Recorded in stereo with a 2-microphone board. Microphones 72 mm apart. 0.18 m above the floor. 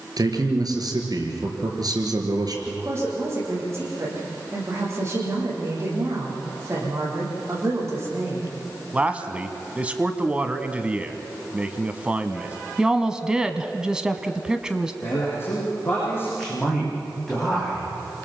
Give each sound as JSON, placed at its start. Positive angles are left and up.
{"t": 0.2, "sound": "a man speaking", "side_deg": -60, "distance_m": 3.5}
{"t": 2.7, "sound": "a woman speaking", "side_deg": -35, "distance_m": 10.0}
{"t": 8.9, "sound": "a man speaking", "side_deg": -20, "distance_m": 1.3}
{"t": 12.8, "sound": "a woman speaking", "side_deg": -10, "distance_m": 1.2}
{"t": 15.0, "sound": "a man speaking", "side_deg": 35, "distance_m": 8.5}
{"t": 16.4, "sound": "a man speaking", "side_deg": 5, "distance_m": 10.0}